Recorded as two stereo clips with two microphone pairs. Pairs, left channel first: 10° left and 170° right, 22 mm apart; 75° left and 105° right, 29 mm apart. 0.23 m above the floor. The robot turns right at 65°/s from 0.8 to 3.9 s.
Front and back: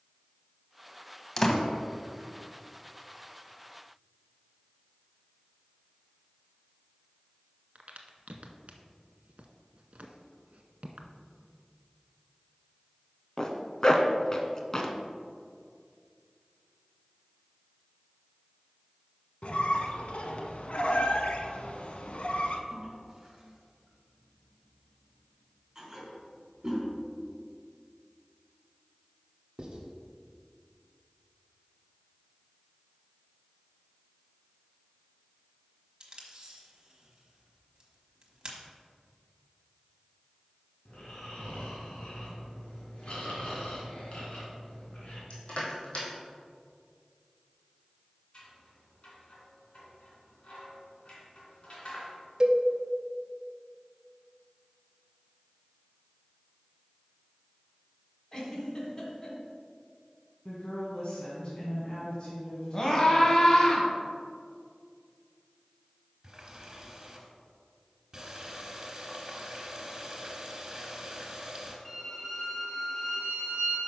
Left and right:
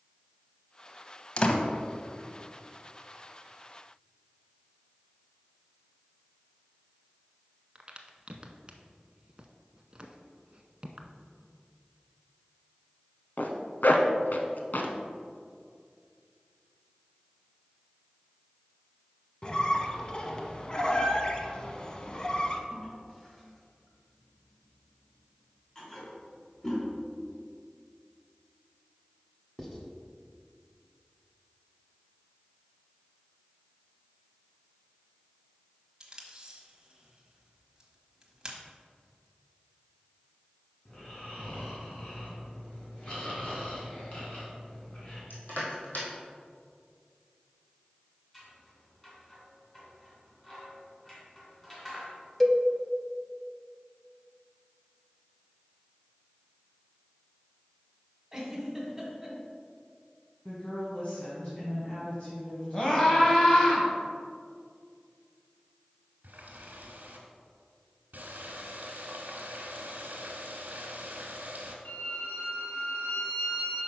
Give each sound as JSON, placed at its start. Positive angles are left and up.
{"t": 1.4, "sound": "a door slam", "azimuth_deg": 60, "distance_m": 0.7}
{"t": 7.8, "sound": "a crack", "azimuth_deg": -165, "distance_m": 0.6}
{"t": 13.4, "sound": "a zipper", "azimuth_deg": 70, "distance_m": 0.7}
{"t": 19.4, "sound": "a squeak", "azimuth_deg": 15, "distance_m": 0.7}
{"t": 22.7, "sound": "a toilet flushing", "azimuth_deg": 130, "distance_m": 2.0}
{"t": 29.6, "sound": "writing", "azimuth_deg": 145, "distance_m": 1.4}
{"t": 36.0, "sound": "tape being pulled", "azimuth_deg": -155, "distance_m": 1.2}
{"t": 40.9, "sound": "snoring", "azimuth_deg": 30, "distance_m": 2.0}
{"t": 45.3, "sound": "crushing", "azimuth_deg": 45, "distance_m": 2.5}
{"t": 48.3, "sound": "scissors", "azimuth_deg": 0, "distance_m": 2.5}
{"t": 52.4, "sound": "a cowbell", "azimuth_deg": 150, "distance_m": 0.6}
{"t": 58.3, "sound": "a giggle", "azimuth_deg": -30, "distance_m": 1.7}
{"t": 60.5, "sound": "a woman speaking", "azimuth_deg": 35, "distance_m": 1.5}
{"t": 62.7, "sound": "a scream", "azimuth_deg": 35, "distance_m": 1.2}
{"t": 66.2, "sound": "a running tap", "azimuth_deg": -105, "distance_m": 1.5}
{"t": 71.8, "sound": "a violin", "azimuth_deg": 90, "distance_m": 1.9}